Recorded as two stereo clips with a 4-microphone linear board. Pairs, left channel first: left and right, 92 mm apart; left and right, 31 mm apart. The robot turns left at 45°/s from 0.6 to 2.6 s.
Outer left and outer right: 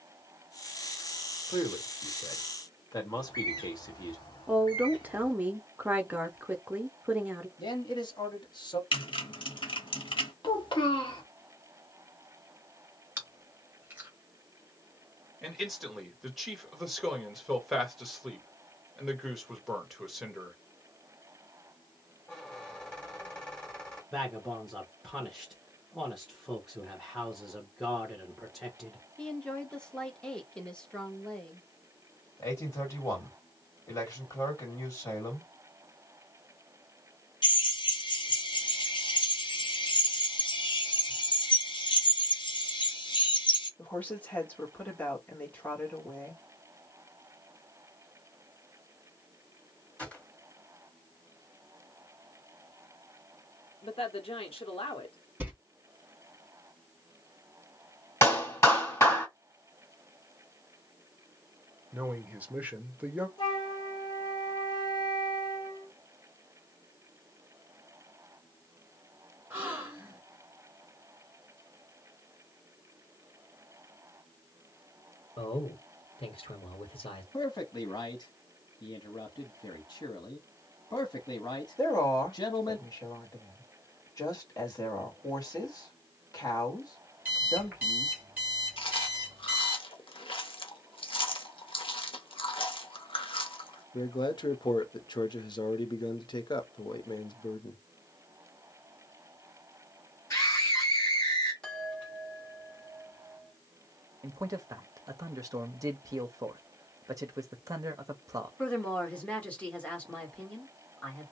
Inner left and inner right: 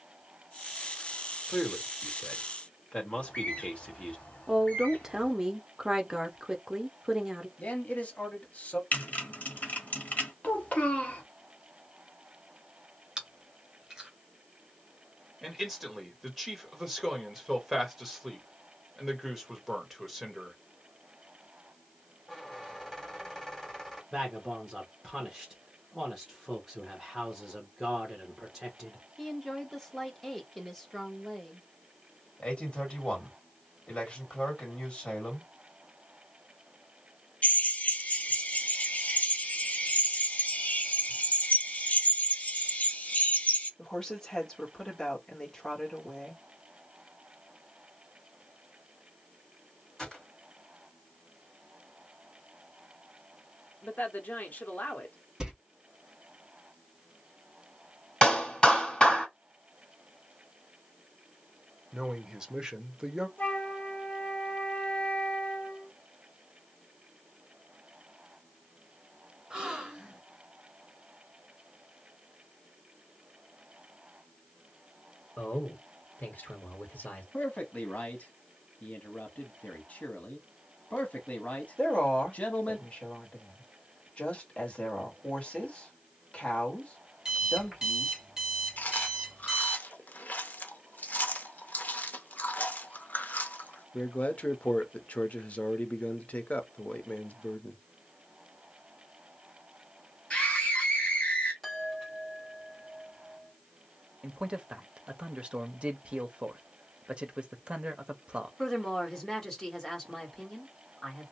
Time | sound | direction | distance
1.5 | a man speaking | 80° left | 1.1 m
3.2 | a bird | 55° left (ahead or behind) | 1.0 m
4.5 | a woman speaking | 20° right (ahead or behind) | 0.6 m
7.6 | a man speaking | 55° left (ahead or behind) | 0.9 m
8.9 | typing on a keyboard | 65° left (ahead or behind) | 0.8 m
10.4 | a child speaking | 55° left (ahead or behind) | 1.1 m
13.2 | chewing | 25° right (ahead or behind) | 1.4 m
15.4 | a man speaking | centre (ahead or behind) | 1.3 m
22.3 | a squeak | 15° left (ahead or behind) | 1.9 m
24.1 | a man speaking | centre (ahead or behind) | 0.9 m
29.2 | a woman speaking | 10° left (ahead or behind) | 0.8 m
32.4 | a man speaking | 30° left (ahead or behind) | 1.7 m
37.4 | a drill | 60° left (ahead or behind) | 0.6 m
43.8 | a woman speaking | 15° left (ahead or behind) | 1.0 m
50.0 | a gunshot | 15° left (ahead or behind) | 2 m
53.8 | a woman speaking | 85° left | 0.8 m
55.4 | a door slam | 20° right (ahead or behind) | 1.2 m
58.2 | a clap | 30° left (ahead or behind) | 1.8 m
61.9 | a man speaking | 15° right (ahead or behind) | 0.7 m
63.4 | a flute | 55° left (ahead or behind) | 0.7 m
69.5 | a gasp | 20° right (ahead or behind) | 1.3 m
75.4 | a man speaking | 75° left (ahead or behind) | 0.9 m
77.3 | a man speaking | 50° left (ahead or behind) | 0.7 m
81.8 | a woman speaking | 40° left (ahead or behind) | 1.3 m
87.2 | an alarm clock | 15° right (ahead or behind) | 1.7 m
88.8 | chewing | 70° left (ahead or behind) | 0.6 m
93.9 | a man speaking | 55° left (ahead or behind) | 0.6 m
100.3 | a scream | 35° left (ahead or behind) | 0.7 m
101.6 | a chime | 10° left (ahead or behind) | 1.5 m
104.2 | a man speaking | 40° right (ahead or behind) | 0.6 m
108.6 | a woman speaking | 15° left (ahead or behind) | 1.3 m